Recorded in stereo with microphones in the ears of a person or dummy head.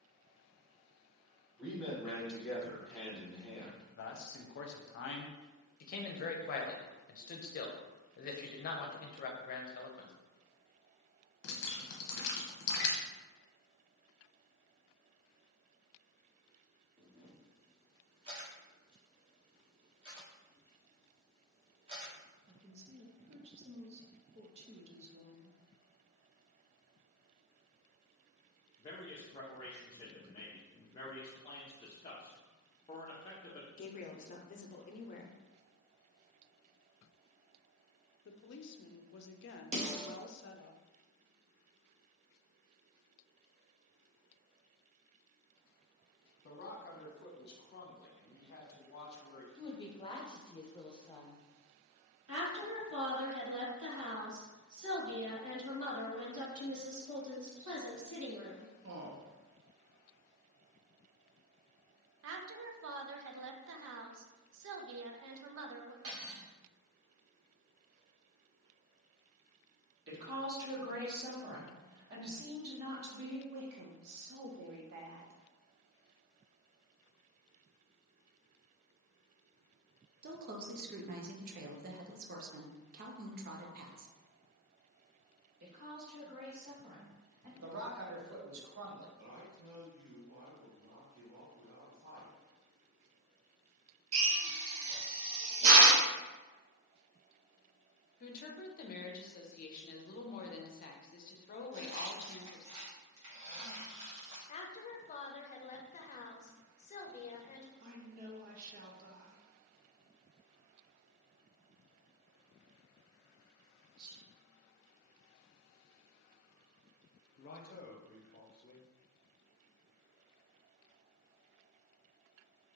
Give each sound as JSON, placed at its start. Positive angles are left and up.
{"t": 1.6, "sound": "a man speaking", "side_deg": 0, "distance_m": 1.8}
{"t": 4.0, "sound": "a man speaking", "side_deg": 65, "distance_m": 0.7}
{"t": 5.8, "sound": "a man speaking", "side_deg": 50, "distance_m": 0.7}
{"t": 11.4, "sound": "dripping", "side_deg": 60, "distance_m": 0.8}
{"t": 17.0, "sound": "a camera shutter", "side_deg": -30, "distance_m": 1.1}
{"t": 22.5, "sound": "a woman speaking", "side_deg": -35, "distance_m": 0.7}
{"t": 28.8, "sound": "a man speaking", "side_deg": 30, "distance_m": 0.7}
{"t": 33.8, "sound": "a woman speaking", "side_deg": 40, "distance_m": 0.6}
{"t": 38.2, "sound": "a woman speaking", "side_deg": 65, "distance_m": 0.5}
{"t": 39.7, "sound": "a snare drum", "side_deg": -40, "distance_m": 1.2}
{"t": 46.4, "sound": "a man speaking", "side_deg": 55, "distance_m": 1.0}
{"t": 49.5, "sound": "a woman speaking", "side_deg": 25, "distance_m": 0.9}
{"t": 52.3, "sound": "a woman speaking", "side_deg": -35, "distance_m": 1.9}
{"t": 58.8, "sound": "a man speaking", "side_deg": -60, "distance_m": 1.0}
{"t": 62.2, "sound": "a woman speaking", "side_deg": -75, "distance_m": 0.6}
{"t": 66.0, "sound": "cutlery clinking", "side_deg": -70, "distance_m": 2.0}
{"t": 70.1, "sound": "a woman speaking", "side_deg": -50, "distance_m": 1.7}
{"t": 73.5, "sound": "a woman speaking", "side_deg": -65, "distance_m": 0.6}
{"t": 80.2, "sound": "a woman speaking", "side_deg": -45, "distance_m": 0.7}
{"t": 85.6, "sound": "a woman speaking", "side_deg": -65, "distance_m": 1.7}
{"t": 87.6, "sound": "a man speaking", "side_deg": -70, "distance_m": 1.0}
{"t": 89.2, "sound": "a man speaking", "side_deg": -55, "distance_m": 1.5}
{"t": 94.1, "sound": "a drill", "side_deg": -35, "distance_m": 0.8}
{"t": 98.2, "sound": "a woman speaking", "side_deg": 50, "distance_m": 0.7}
{"t": 101.7, "sound": "a squeak", "side_deg": -40, "distance_m": 1.5}
{"t": 104.5, "sound": "a woman speaking", "side_deg": 35, "distance_m": 0.7}
{"t": 107.8, "sound": "a woman speaking", "side_deg": -45, "distance_m": 0.9}
{"t": 114.0, "sound": "whispering", "side_deg": -45, "distance_m": 0.9}
{"t": 117.4, "sound": "a man speaking", "side_deg": 45, "distance_m": 0.7}